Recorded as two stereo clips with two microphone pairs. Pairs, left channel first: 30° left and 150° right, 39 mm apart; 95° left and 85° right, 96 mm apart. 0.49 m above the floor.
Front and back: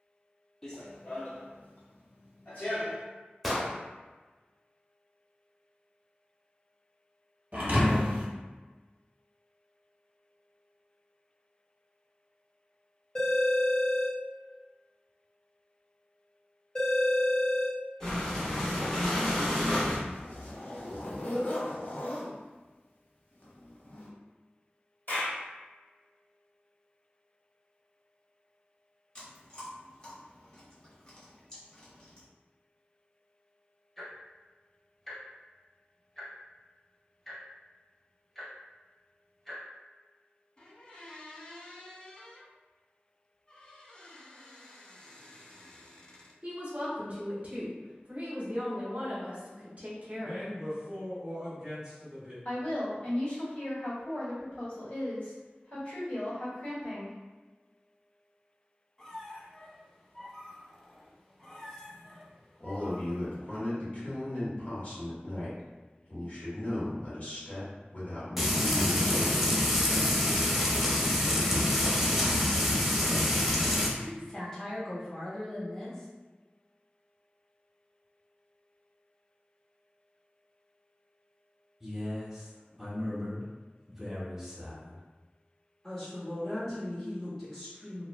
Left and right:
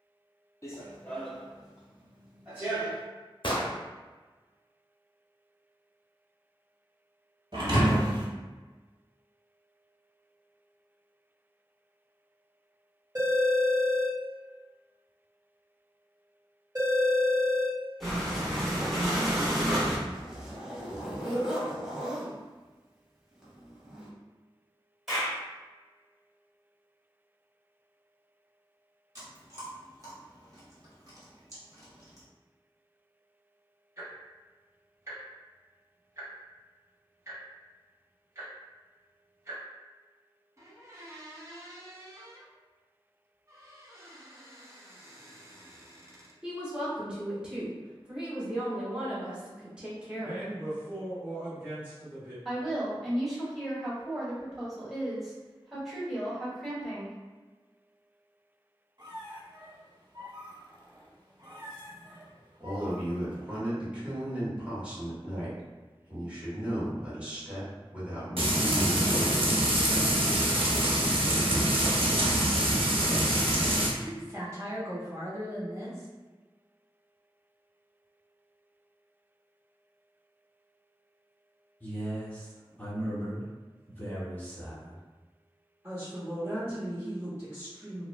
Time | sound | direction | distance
0.6 | running footsteps | 95° left | 0.5 m
3.4 | an explosion | 125° left | 0.5 m
7.5 | a thud | 110° right | 1.0 m
13.2 | a phone ringing | 35° right | 1.4 m
18.0 | breathing | 15° left | 1.0 m
20.1 | a zipper | straight ahead | 0.7 m
25.1 | a clap | 10° left | 1.9 m
29.1 | chewing | 30° right | 1.1 m
34.0 | ticking | 45° right | 0.7 m
40.6 | a squeak | 35° right | 0.5 m
46.4 | a woman speaking | 160° right | 0.9 m
50.2 | a man speaking | 95° right | 1.1 m
52.5 | a woman speaking | 10° left | 1.4 m
59.0 | a squeak | 45° right | 0.6 m
62.6 | a man speaking | 10° right | 1.1 m
68.4 | frying | 65° right | 0.5 m
74.0 | a woman speaking | 40° right | 0.9 m
81.8 | a man speaking | 145° left | 1.4 m
85.8 | a woman speaking | 35° right | 1.1 m